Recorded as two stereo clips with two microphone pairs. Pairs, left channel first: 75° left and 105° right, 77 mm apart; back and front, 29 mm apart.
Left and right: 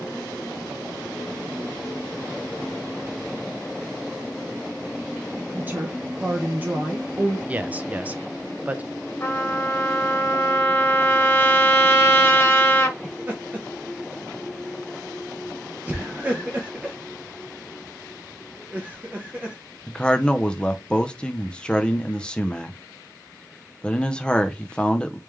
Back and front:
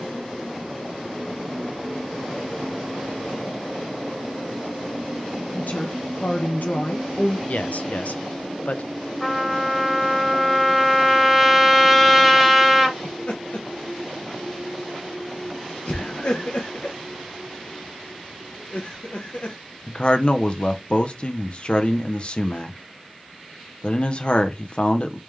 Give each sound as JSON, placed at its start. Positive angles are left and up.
{"t": 5.5, "sound": "a woman speaking", "azimuth_deg": -170, "distance_m": 0.7}
{"t": 7.5, "sound": "a man speaking", "azimuth_deg": -170, "distance_m": 0.5}
{"t": 9.2, "sound": "a trumpet", "azimuth_deg": 95, "distance_m": 1.5}
{"t": 13.0, "sound": "laughter", "azimuth_deg": -170, "distance_m": 0.8}
{"t": 19.9, "sound": "a man speaking", "azimuth_deg": 150, "distance_m": 0.5}